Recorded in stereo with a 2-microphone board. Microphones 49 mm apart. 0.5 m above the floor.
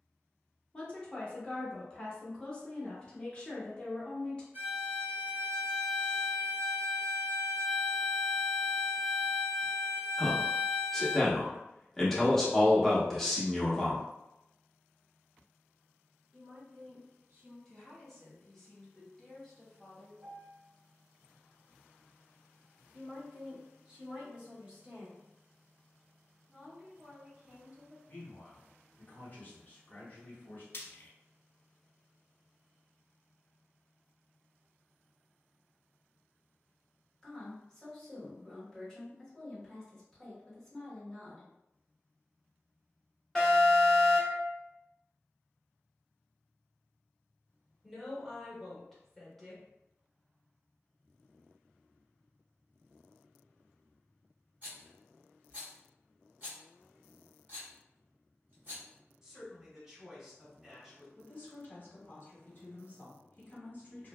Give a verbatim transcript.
Once or twice a guard boat passed them closely enough to make sure that there were only two. Come, sit down, and tell us all about this Signor Vam. You might think to Hyacinth he seems the dearest of fathers. You might think she might misunderstand. Long before we came to the... Meanwhile, the consciousness gradually forced... Gone so soon, groaned Bertram, as William passed his plate with a smiling nod. No, I won't, said Dick. Certainly the choice of Nash was... With this grotesque apostrophe to himself, he commenced retreat.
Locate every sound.
0.7 s a woman speaking: 20° left (ahead or behind), 0.8 m
4.5 s a violin: 30° right (ahead or behind), 1.9 m
10.2 s a man speaking: 5° left (ahead or behind), 0.7 m
16.3 s a woman speaking: 40° right (ahead or behind), 1.6 m
17.6 s a woman speaking: 10° left (ahead or behind), 0.9 m
20.2 s a piano: 35° right (ahead or behind), 1.3 m
22.9 s a woman speaking: 20° right (ahead or behind), 1.1 m
26.5 s a woman speaking: 20° right (ahead or behind), 0.9 m
28.1 s a man speaking: 40° left (ahead or behind), 1.2 m
30.7 s frying: 55° left (ahead or behind), 0.5 m
37.2 s a woman speaking: 5° left (ahead or behind), 1.5 m
43.4 s an alarm: 10° left (ahead or behind), 1.7 m
47.8 s a woman speaking: 5° left (ahead or behind), 1.2 m
54.6 s a rattle: 35° right (ahead or behind), 1.4 m
59.2 s a man speaking: 10° right (ahead or behind), 1.3 m
61.2 s a woman speaking: 40° left (ahead or behind), 1.1 m